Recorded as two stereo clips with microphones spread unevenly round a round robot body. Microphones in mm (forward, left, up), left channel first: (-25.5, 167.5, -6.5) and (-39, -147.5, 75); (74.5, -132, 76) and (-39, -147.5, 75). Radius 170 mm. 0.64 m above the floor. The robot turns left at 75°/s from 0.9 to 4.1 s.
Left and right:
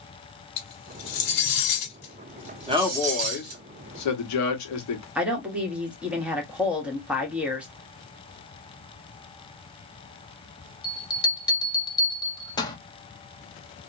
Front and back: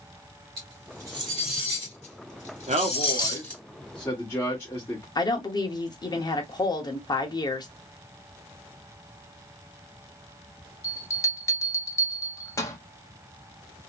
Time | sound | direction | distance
0.6 | cutlery clinking | 125° left | 1.1 m
2.7 | a man speaking | 170° right | 1.2 m
5.2 | a woman speaking | 15° left | 1.0 m
10.8 | a bell | 50° left | 0.9 m